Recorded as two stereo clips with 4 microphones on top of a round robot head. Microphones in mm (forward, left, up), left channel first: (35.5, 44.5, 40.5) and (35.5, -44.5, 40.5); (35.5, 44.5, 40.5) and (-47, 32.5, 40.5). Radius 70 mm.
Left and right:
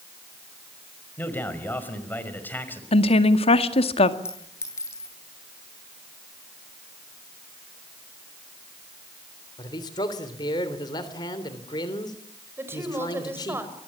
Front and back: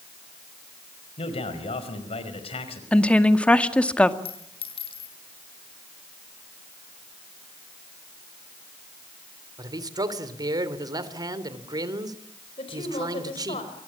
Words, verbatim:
No doubt he often invited attacks containing fresh discovery. But if he strokes his beard with his left hand and grins, the he's trying to cheat.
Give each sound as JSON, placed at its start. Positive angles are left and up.
{"t": 1.2, "sound": "a man speaking", "azimuth_deg": 20, "distance_m": 5.5}
{"t": 2.9, "sound": "a woman speaking", "azimuth_deg": 85, "distance_m": 2.0}
{"t": 4.2, "sound": "a clink", "azimuth_deg": 25, "distance_m": 9.0}
{"t": 9.6, "sound": "a man speaking", "azimuth_deg": 145, "distance_m": 3.5}
{"t": 12.6, "sound": "a woman speaking", "azimuth_deg": -25, "distance_m": 6.0}